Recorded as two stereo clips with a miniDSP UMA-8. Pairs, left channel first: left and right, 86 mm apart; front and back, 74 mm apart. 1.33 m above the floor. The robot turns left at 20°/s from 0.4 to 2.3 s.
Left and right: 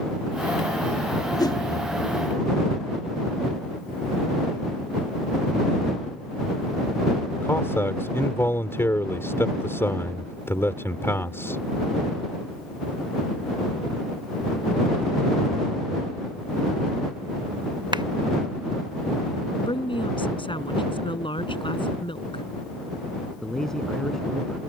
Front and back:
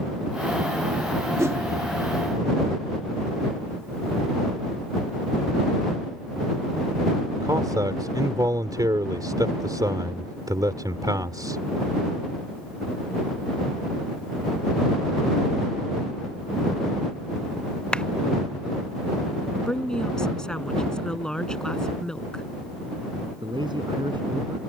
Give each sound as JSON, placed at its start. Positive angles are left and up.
{"t": 1.4, "sound": "a whoosh", "azimuth_deg": 130}
{"t": 7.4, "sound": "a man speaking", "azimuth_deg": 150}
{"t": 17.9, "sound": "a clap", "azimuth_deg": -75}
{"t": 19.6, "sound": "a woman speaking", "azimuth_deg": 80}
{"t": 23.4, "sound": "a man speaking", "azimuth_deg": 175}